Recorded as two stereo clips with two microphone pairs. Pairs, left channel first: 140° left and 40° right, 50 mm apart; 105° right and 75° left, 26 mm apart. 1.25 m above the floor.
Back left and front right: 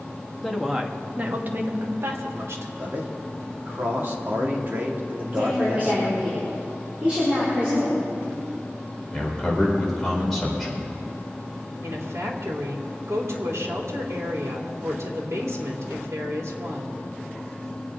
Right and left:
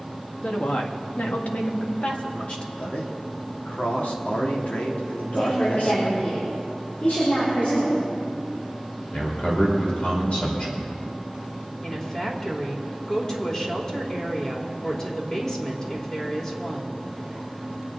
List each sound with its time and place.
0.4 s a woman speaking: 130° right, 1.7 m; by 2.7 s 55° right, 2.5 m
2.8 s a man speaking: 90° right, 3 m
5.3 s a woman speaking: 100° right, 4.5 m
9.1 s a man speaking: 135° right, 5 m
11.8 s a woman speaking: 40° right, 3 m